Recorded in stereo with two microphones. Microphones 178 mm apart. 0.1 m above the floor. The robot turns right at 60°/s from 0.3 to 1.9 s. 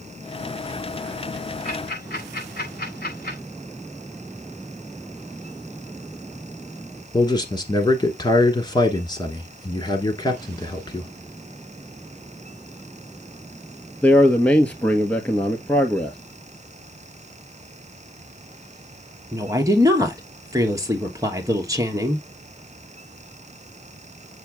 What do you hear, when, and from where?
1.6 s ticking: 40° left (ahead or behind), 5 m; by 3.4 s 55° left (ahead or behind), 5 m
7.1 s a man speaking: 25° left (ahead or behind), 1.5 m
14.0 s a man speaking: 10° left (ahead or behind), 1.6 m
19.3 s a woman speaking: 20° right (ahead or behind), 1.6 m